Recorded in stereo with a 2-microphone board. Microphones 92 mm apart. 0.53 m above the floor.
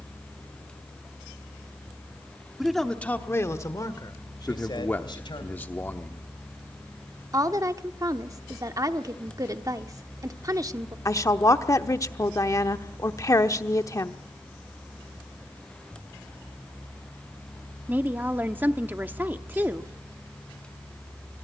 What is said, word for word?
Put it on the top rail as a marker. Should have wept in his longing. All that I can promise is that I will give him good advice and punish him for... I shall walk that ridgepole, Diana, or perish in the attempt. Maybe I'll learn something to recite, too.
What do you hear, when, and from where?
2.6 s a man speaking: 5° right (ahead or behind), 1.2 m; by 5.5 s 60° left (ahead or behind), 3.5 m
4.5 s a man speaking: 20° left (ahead or behind), 0.8 m
7.3 s a woman speaking: 40° right (ahead or behind), 0.9 m
11.1 s a woman speaking: 35° left (ahead or behind), 0.9 m
17.9 s a woman speaking: 20° right (ahead or behind), 0.6 m